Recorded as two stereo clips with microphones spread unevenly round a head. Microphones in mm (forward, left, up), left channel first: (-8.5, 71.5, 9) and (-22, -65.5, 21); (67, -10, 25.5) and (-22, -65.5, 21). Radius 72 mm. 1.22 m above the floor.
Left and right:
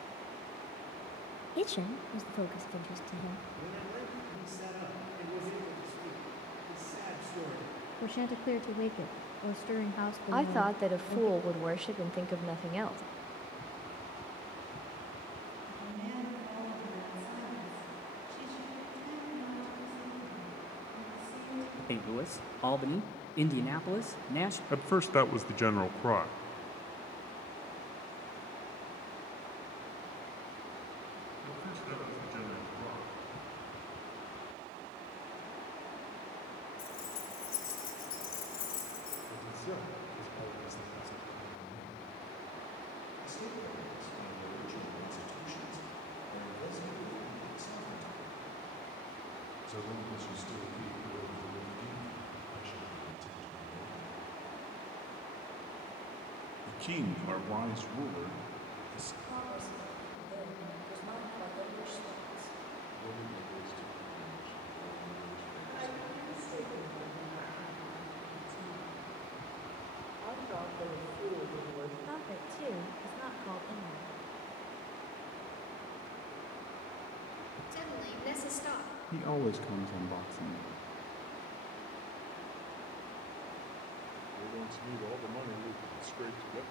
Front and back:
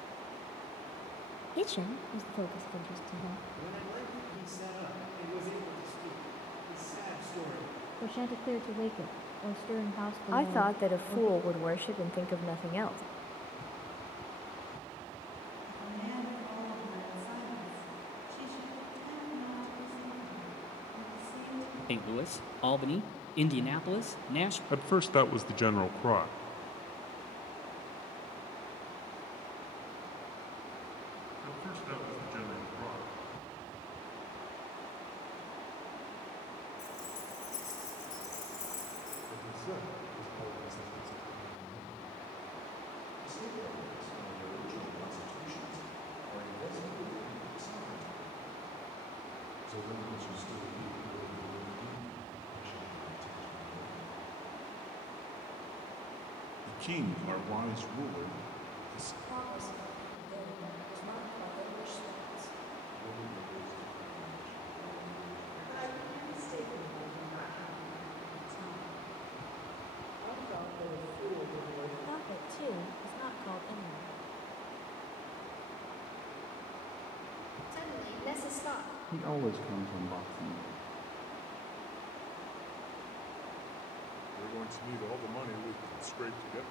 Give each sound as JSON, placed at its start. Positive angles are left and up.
{"t": 1.6, "sound": "a woman speaking", "azimuth_deg": 40, "distance_m": 0.6}
{"t": 3.6, "sound": "a man speaking", "azimuth_deg": -135, "distance_m": 3.5}
{"t": 8.0, "sound": "a woman speaking", "azimuth_deg": 115, "distance_m": 0.5}
{"t": 10.3, "sound": "a woman speaking", "azimuth_deg": -5, "distance_m": 0.5}
{"t": 15.7, "sound": "a woman speaking", "azimuth_deg": -130, "distance_m": 9.5}
{"t": 21.9, "sound": "a man speaking", "azimuth_deg": 10, "distance_m": 0.7}
{"t": 24.7, "sound": "a man speaking", "azimuth_deg": 30, "distance_m": 0.6}
{"t": 31.4, "sound": "a man speaking", "azimuth_deg": -85, "distance_m": 7.0}
{"t": 36.8, "sound": "keys jangling", "azimuth_deg": 105, "distance_m": 6.0}
{"t": 39.3, "sound": "a man speaking", "azimuth_deg": 125, "distance_m": 3.5}
{"t": 43.2, "sound": "a man speaking", "azimuth_deg": 120, "distance_m": 6.5}
{"t": 49.7, "sound": "a man speaking", "azimuth_deg": 175, "distance_m": 5.0}
{"t": 56.7, "sound": "a man speaking", "azimuth_deg": -145, "distance_m": 2.0}
{"t": 59.2, "sound": "a woman speaking", "azimuth_deg": -150, "distance_m": 6.5}
{"t": 62.9, "sound": "a man speaking", "azimuth_deg": 140, "distance_m": 3.0}
{"t": 65.7, "sound": "a woman speaking", "azimuth_deg": -140, "distance_m": 6.5}
{"t": 70.2, "sound": "a woman speaking", "azimuth_deg": -160, "distance_m": 4.5}
{"t": 72.1, "sound": "a woman speaking", "azimuth_deg": -15, "distance_m": 1.1}
{"t": 77.7, "sound": "a woman speaking", "azimuth_deg": 110, "distance_m": 4.0}
{"t": 79.1, "sound": "a man speaking", "azimuth_deg": 130, "distance_m": 1.1}
{"t": 84.4, "sound": "a man speaking", "azimuth_deg": -35, "distance_m": 1.1}